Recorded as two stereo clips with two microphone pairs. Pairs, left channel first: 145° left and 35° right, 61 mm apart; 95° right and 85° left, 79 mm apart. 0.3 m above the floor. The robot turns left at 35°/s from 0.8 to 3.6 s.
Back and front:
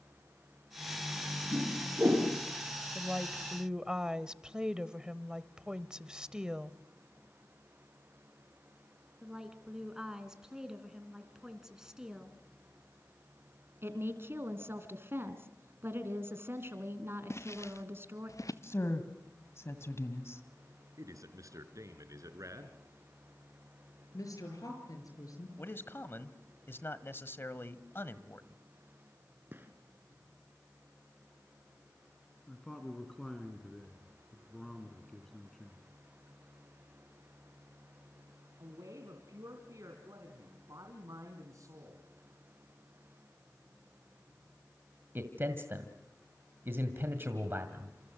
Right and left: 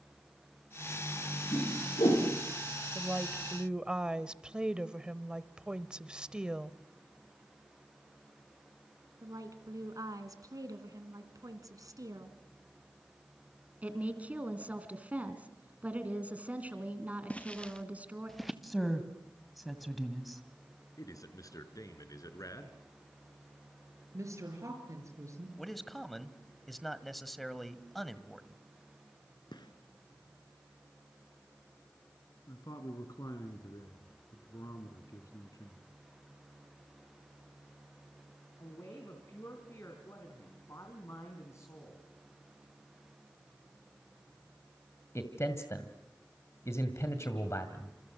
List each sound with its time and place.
1.5 s a whoosh: 65° right, 7.5 m; by 2.2 s 90° right, 7.5 m
3.0 s a woman speaking: 45° left, 0.9 m; by 6.8 s 25° left, 0.9 m
9.2 s a woman speaking: 45° left, 2.5 m
13.8 s a woman speaking: 15° left, 3 m
17.3 s footsteps: 170° right, 2 m; by 18.5 s 170° left, 1.4 m
18.6 s a woman speaking: 170° left, 1.9 m
21.0 s a man speaking: 55° right, 3.5 m
24.1 s a woman speaking: 130° left, 6 m
25.6 s a man speaking: 175° left, 1.4 m
29.5 s a gunshot: 90° right, 2.5 m
32.5 s a man speaking: 130° right, 2.5 m
38.6 s a woman speaking: 50° right, 3.5 m
45.1 s a man speaking: 65° right, 1.9 m